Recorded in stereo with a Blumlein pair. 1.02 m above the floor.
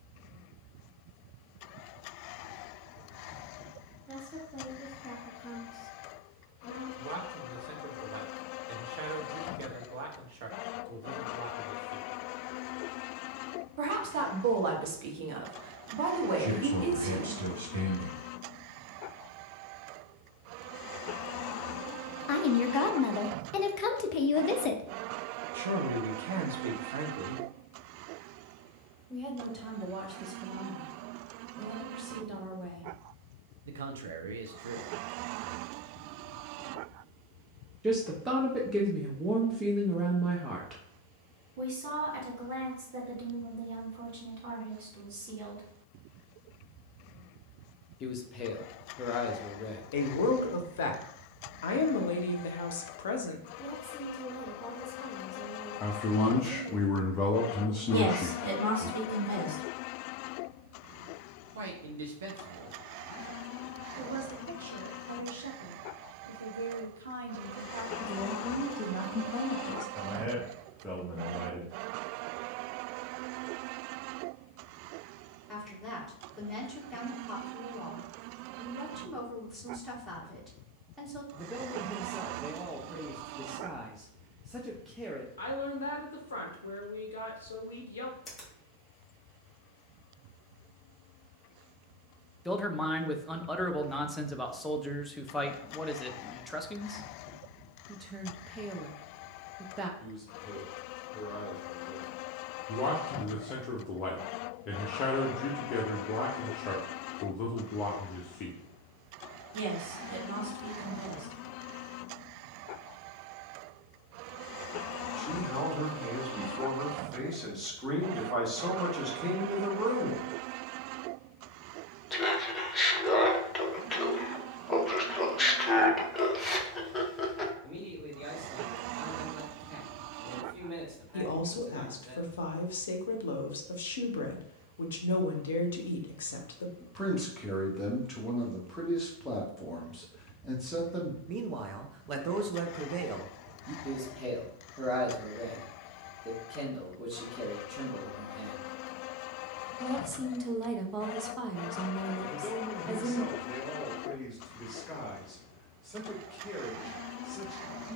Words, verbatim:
That's the closest Papa comes. Black is the center of the light, and the shadow drew together black and sharp to avoid the black of his feet. Perhaps that bull I was speaking of. By the way, he is still standing. I am your godmother, and have come to pay you a visit. Surely we can speak frankly. We had no time to watch this phenomenon. We only proceeded on our way. The contrary is true. Just the thought of it gives me a warm feeling around my heart. We saw at a glance that the doom of the unfortunate artist was sealed. She was pale. Her eyes were red. A world of fact. I am the lady in the house present. After lunch, we were enveloped in the snow Yes, sheet. It must be confessed. Quite indispensable. It was the picture of a shepherd with a very kind and compassionate woman who did not complain of this. On my head, Feldman invited. After that, the man took down the pot from the wall and rubbed him over with some stuff out of it. And so the building himself, they all praised his size. Such a carrot. I learned that at the front where we got so weak. Yup. Filled her mind with unutterable nonsense about soldiers who fight, what is it, Etruscans? He turned paler. With that. He was pale. Her eyes were red. He walked into the center of the light, and his shadow drew together black and sharp to a little block of his feet. Yes, it must be confessed. She held her hands before her face and screamed if I so much as came into the room. Take it easy, I don't kill you. I'm just not scared to death. Immediately the Iceland left the camp. In a few minutes the He also asked for five sacred loaves of shewbread, which no one dared to eat except the prince carried them to one of the prettiest platforms and set them. Meanwhile, let those who had prevailed. She was pale. Her eyes were red. The candle which she carried trembled in her hand. Light seemed to light up all his fires on their lips, as in they all praised the skies. Such a carriage, such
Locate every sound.
4.1 s a woman speaking: 25° right, 1.3 m; by 6.9 s 65° left, 0.7 m
7.0 s a man speaking: 50° right, 0.8 m
13.8 s a woman speaking: 45° right, 0.9 m
16.4 s a man speaking: 65° right, 0.8 m
22.3 s a woman speaking: 40° left, 0.5 m
25.5 s a man speaking: 60° right, 0.6 m
29.1 s a woman speaking: 5° right, 1.2 m
33.6 s a man speaking: 60° right, 0.5 m
37.8 s a woman speaking: 15° right, 0.6 m
41.6 s a woman speaking: 50° right, 1.7 m
48.0 s a man speaking: 35° left, 0.6 m
49.9 s a man speaking: 60° left, 0.6 m
51.6 s a woman speaking: 60° left, 0.5 m
53.6 s a woman speaking: 25° right, 1.1 m
55.8 s a man speaking: 30° left, 0.5 m
57.9 s a woman speaking: 70° right, 1.1 m
61.5 s a man speaking: 65° right, 0.6 m
64.0 s a woman speaking: 65° right, 0.7 m
68.0 s a woman speaking: 45° left, 0.9 m
70.0 s a man speaking: 5° left, 0.9 m
75.5 s a woman speaking: 5° right, 1.8 m
81.3 s a man speaking: 5° right, 0.6 m
85.4 s a woman speaking: 70° left, 0.6 m
88.2 s a finger snap: 15° left, 1.6 m
92.5 s a man speaking: 5° left, 0.5 m
97.9 s a woman speaking: 20° right, 0.5 m
100.0 s a man speaking: 20° left, 1.2 m
102.7 s a man speaking: 35° left, 0.6 m
109.5 s a woman speaking: 55° right, 1.1 m
115.2 s a man speaking: straight ahead, 1.6 m
122.1 s laughter: 10° left, 0.9 m
127.6 s a man speaking: 30° right, 1.9 m
131.1 s a woman speaking: 65° left, 0.6 m
136.8 s a man speaking: 5° left, 1.0 m
141.3 s a man speaking: 35° right, 0.6 m
143.8 s a man speaking: 5° right, 1.4 m
149.8 s a woman speaking: 25° right, 0.6 m
152.2 s a man speaking: 5° left, 1.8 m